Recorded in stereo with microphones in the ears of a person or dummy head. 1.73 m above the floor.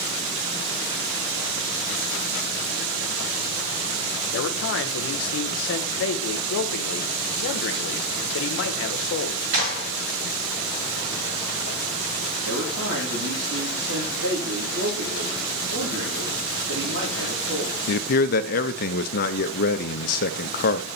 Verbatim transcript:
There were times when he seemed to sense vaguely, gropingly, wonderingly, that he might have a soul. There were times when he seemed to sense vaguely, gropingly, wonderingly, that he might have a soul. It appeared that everything was not yet ready in the second cart.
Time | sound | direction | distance
4.3 | a man speaking | 65° left (ahead or behind) | 1.3 m
9.5 | a clap | 70° right (ahead or behind) | 3.5 m
12.5 | a man speaking | 75° right (ahead or behind) | 3.5 m
17.9 | a man speaking | 50° left (ahead or behind) | 0.6 m